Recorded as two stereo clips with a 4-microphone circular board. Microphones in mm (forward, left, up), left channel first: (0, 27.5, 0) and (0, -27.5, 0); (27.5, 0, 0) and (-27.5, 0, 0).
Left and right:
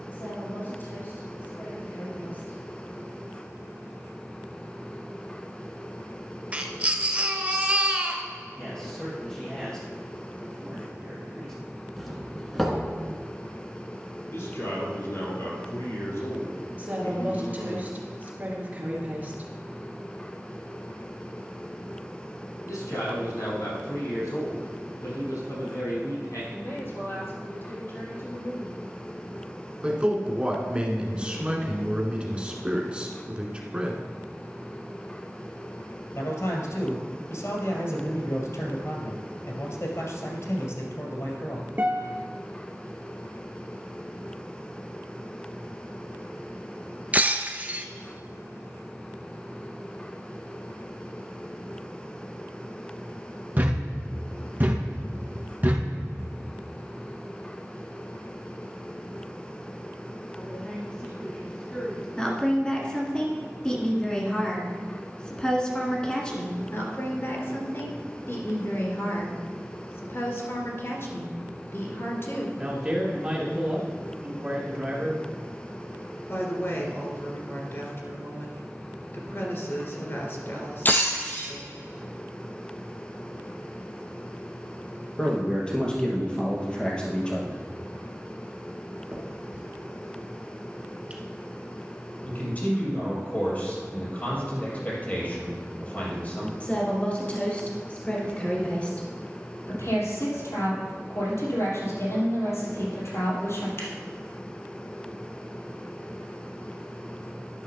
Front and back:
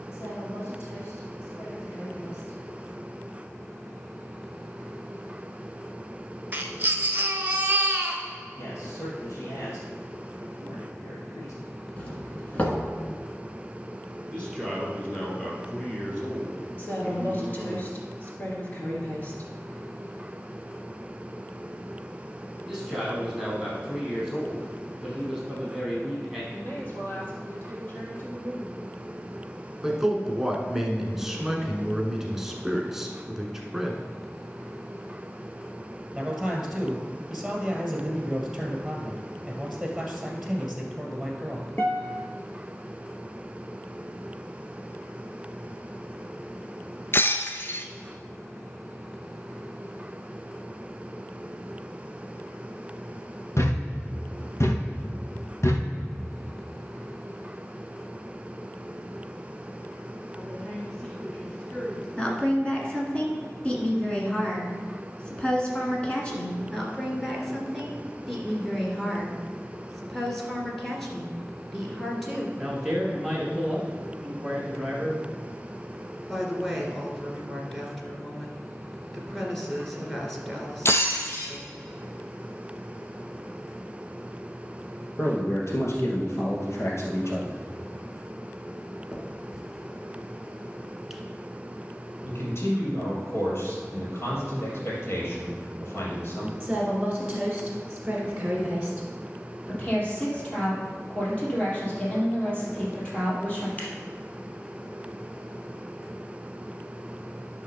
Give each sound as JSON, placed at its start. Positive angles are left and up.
{"t": 0.1, "sound": "a woman speaking", "azimuth_deg": 55, "distance_m": 3.5}
{"t": 6.5, "sound": "a baby crying", "azimuth_deg": -140, "distance_m": 1.0}
{"t": 8.6, "sound": "a man speaking", "azimuth_deg": 20, "distance_m": 2.0}
{"t": 12.0, "sound": "a doorbell", "azimuth_deg": 5, "distance_m": 1.7}
{"t": 14.3, "sound": "a man speaking", "azimuth_deg": 70, "distance_m": 3.0}
{"t": 16.8, "sound": "a woman speaking", "azimuth_deg": -45, "distance_m": 2.5}
{"t": 22.7, "sound": "a man speaking", "azimuth_deg": 90, "distance_m": 4.0}
{"t": 26.5, "sound": "a woman speaking", "azimuth_deg": 50, "distance_m": 3.5}
{"t": 29.8, "sound": "a man speaking", "azimuth_deg": -110, "distance_m": 1.1}
{"t": 36.1, "sound": "a man speaking", "azimuth_deg": 95, "distance_m": 2.0}
{"t": 41.8, "sound": "a guitar", "azimuth_deg": -45, "distance_m": 1.4}
{"t": 47.1, "sound": "breaking glass", "azimuth_deg": -35, "distance_m": 0.5}
{"t": 53.6, "sound": "a thud", "azimuth_deg": -35, "distance_m": 1.7}
{"t": 60.3, "sound": "a woman speaking", "azimuth_deg": 45, "distance_m": 1.6}
{"t": 62.2, "sound": "a woman speaking", "azimuth_deg": 40, "distance_m": 1.7}
{"t": 66.7, "sound": "a woman speaking", "azimuth_deg": 85, "distance_m": 2.0}
{"t": 72.6, "sound": "a man speaking", "azimuth_deg": -85, "distance_m": 1.5}
{"t": 76.3, "sound": "a woman speaking", "azimuth_deg": 85, "distance_m": 2.0}
{"t": 80.8, "sound": "breaking glass", "azimuth_deg": 35, "distance_m": 1.6}
{"t": 85.2, "sound": "a man speaking", "azimuth_deg": 20, "distance_m": 2.5}
{"t": 89.1, "sound": "a finger snap", "azimuth_deg": -90, "distance_m": 1.0}
{"t": 92.2, "sound": "a man speaking", "azimuth_deg": 35, "distance_m": 3.5}
{"t": 96.6, "sound": "a woman speaking", "azimuth_deg": 110, "distance_m": 1.5}
{"t": 99.7, "sound": "a woman speaking", "azimuth_deg": 65, "distance_m": 3.5}
{"t": 103.8, "sound": "scissors", "azimuth_deg": 60, "distance_m": 2.5}